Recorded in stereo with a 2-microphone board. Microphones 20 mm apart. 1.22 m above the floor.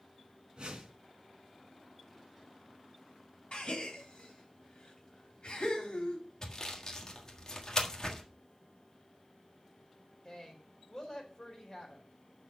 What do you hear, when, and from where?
0.6 s a whoosh: 45° right (ahead or behind), 2.5 m
3.5 s a gasp: 55° left (ahead or behind), 3.5 m
6.4 s sawing: 25° left (ahead or behind), 1.6 m
10.2 s a woman speaking: 25° left (ahead or behind), 4 m